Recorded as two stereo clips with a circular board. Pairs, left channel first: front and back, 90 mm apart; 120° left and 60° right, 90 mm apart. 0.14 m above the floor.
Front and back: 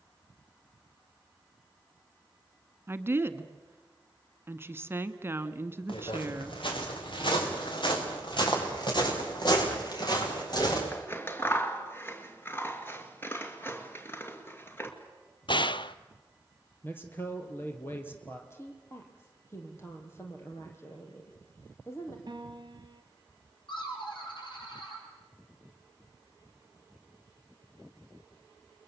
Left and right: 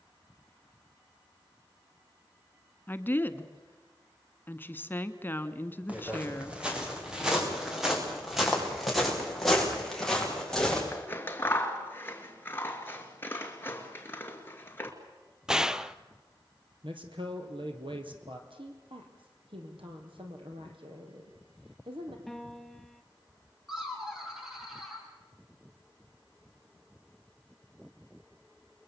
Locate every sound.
2.9 s a woman speaking: 160° left, 1.1 m
5.9 s footsteps: 15° left, 5.5 m; by 10.8 s 35° left, 8 m
10.9 s scissors: 60° left, 2.5 m
15.5 s a gunshot: 25° left, 0.6 m
16.8 s a man speaking: 65° right, 3.5 m
18.5 s a woman speaking: 60° right, 5 m
22.3 s a piano: 150° right, 1.8 m
23.7 s laughter: 25° left, 7 m